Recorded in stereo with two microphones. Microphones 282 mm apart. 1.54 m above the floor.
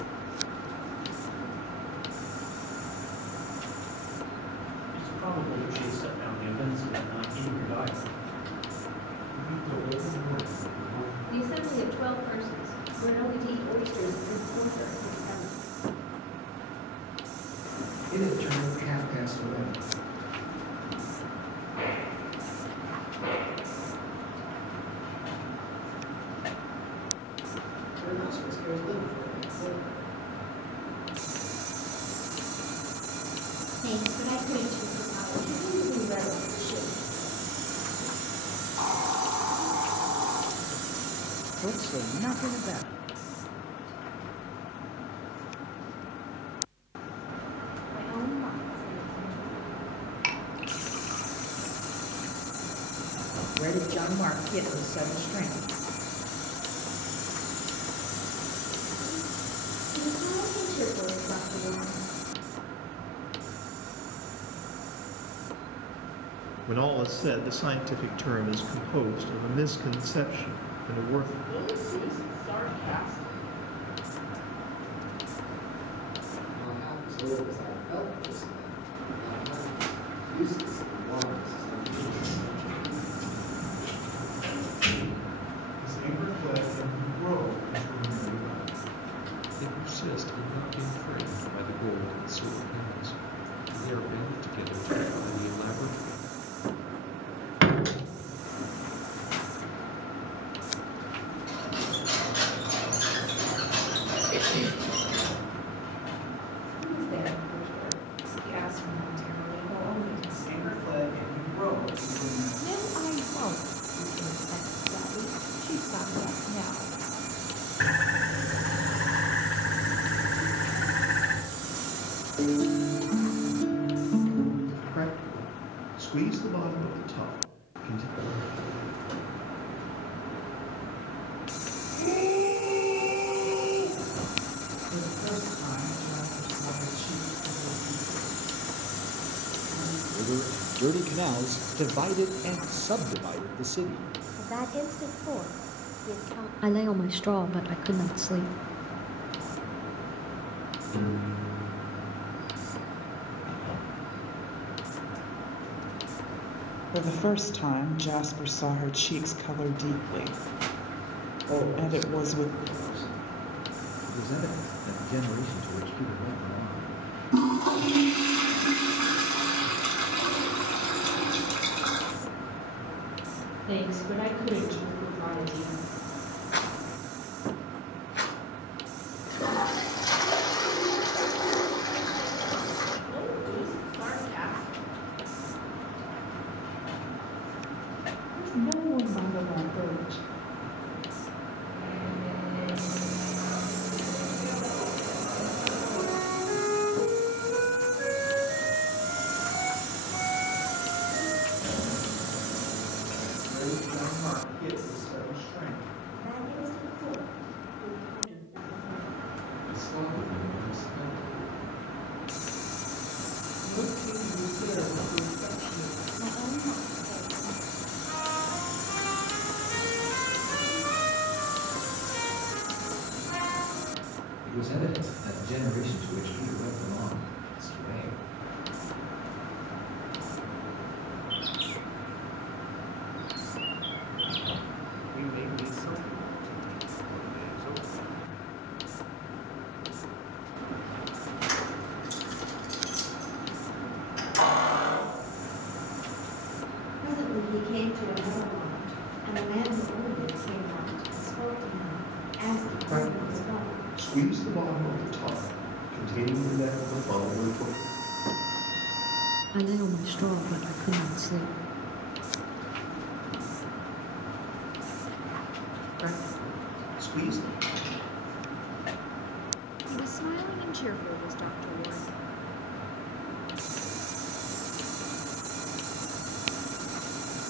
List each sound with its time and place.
4.9 s a man speaking: 60° right (ahead or behind), 3 m; by 8.0 s 30° right (ahead or behind), 4 m
9.3 s a man speaking: 80° right, 4 m
11.3 s a woman speaking: 85° left, 1.5 m
18.1 s a man speaking: 50° right (ahead or behind), 4 m
21.8 s a gunshot: 10° right (ahead or behind), 5 m
28.0 s a man speaking: 40° right (ahead or behind), 5.5 m
33.8 s a woman speaking: 50° right (ahead or behind), 2.5 m
35.3 s a woman speaking: 15° left (ahead or behind), 2.5 m
38.8 s a hiss: 70° left (ahead or behind), 0.8 m
41.6 s a man speaking: centre (ahead or behind), 0.6 m
47.9 s a woman speaking: centre (ahead or behind), 1.4 m
50.2 s a clink: 30° right (ahead or behind), 0.8 m
53.6 s a man speaking: 30° left (ahead or behind), 1.6 m
59.9 s a woman speaking: 45° left (ahead or behind), 1.6 m
66.7 s a man speaking: 55° right (ahead or behind), 0.5 m
71.5 s a woman speaking: 20° left (ahead or behind), 3 m
76.6 s a man speaking: 85° right, 4 m
81.9 s keys jangling: 55° right (ahead or behind), 5 m
85.8 s a man speaking: 70° right (ahead or behind), 6 m
89.6 s a man speaking: 60° left (ahead or behind), 1.0 m
94.9 s a dropped coin: 80° right, 5.5 m
97.6 s a door slam: 45° right (ahead or behind), 0.6 m
101.5 s cutlery clinking: 55° right (ahead or behind), 3 m
104.3 s a cough: 35° right (ahead or behind), 0.7 m
106.8 s a woman speaking: 25° right (ahead or behind), 3.5 m
110.3 s a man speaking: 80° right, 5 m
112.6 s a woman speaking: 20° left (ahead or behind), 0.7 m
117.8 s a bird: 50° left (ahead or behind), 0.9 m
122.4 s a guitar: 20° right (ahead or behind), 1.2 m
124.7 s a man speaking: 65° left (ahead or behind), 0.9 m
128.2 s a drawer: 20° right (ahead or behind), 4 m
131.9 s a scream: 75° left (ahead or behind), 2.5 m
134.9 s a woman speaking: 65° right (ahead or behind), 1.5 m
140.0 s a man speaking: 20° right (ahead or behind), 0.6 m
144.4 s a woman speaking: centre (ahead or behind), 0.7 m
146.6 s a woman speaking: 5° right (ahead or behind), 0.5 m
150.9 s a piano: 75° right (ahead or behind), 4 m
156.9 s a woman speaking: 25° left (ahead or behind), 0.7 m
161.5 s a man speaking: 65° right (ahead or behind), 5.5 m
164.1 s a man speaking: 55° left (ahead or behind), 0.6 m
167.3 s a toilet flushing: 80° right, 1.2 m
173.7 s a woman speaking: 50° right (ahead or behind), 2 m
176.5 s a rattle: 40° left (ahead or behind), 1.2 m
179.3 s a toilet flushing: 15° left (ahead or behind), 0.7 m
183.1 s a woman speaking: 5° right (ahead or behind), 2.5 m
188.3 s a woman speaking: 20° left (ahead or behind), 1.9 m
191.7 s a microwave: 30° right (ahead or behind), 1.5 m
195.9 s a flute: 60° right (ahead or behind), 4.5 m
201.6 s a squeak: centre (ahead or behind), 5.5 m
203.5 s a man speaking: 75° right (ahead or behind), 3 m
206.1 s a woman speaking: 35° right (ahead or behind), 4 m
209.7 s a man speaking: 55° right (ahead or behind), 5 m
213.7 s a woman speaking: 65° left (ahead or behind), 1.3 m
216.2 s a woman speaking: 20° left (ahead or behind), 0.9 m
218.1 s a trumpet: 65° right (ahead or behind), 4 m
224.5 s a man speaking: 80° right, 2.5 m
231.3 s a bird: 60° right (ahead or behind), 1.1 m
235.1 s a man speaking: 70° right (ahead or behind), 0.8 m
241.5 s keys jangling: 50° left (ahead or behind), 1.4 m
247.0 s a woman speaking: 30° right (ahead or behind), 5 m
252.6 s a man speaking: 25° right (ahead or behind), 5.5 m
257.7 s a violin: 10° right (ahead or behind), 0.7 m
259.5 s a woman speaking: 55° right (ahead or behind), 0.5 m
265.8 s a man speaking: 60° right (ahead or behind), 1.7 m
267.6 s a dropped coin: 70° right (ahead or behind), 4 m
269.9 s a woman speaking: 50° left (ahead or behind), 0.6 m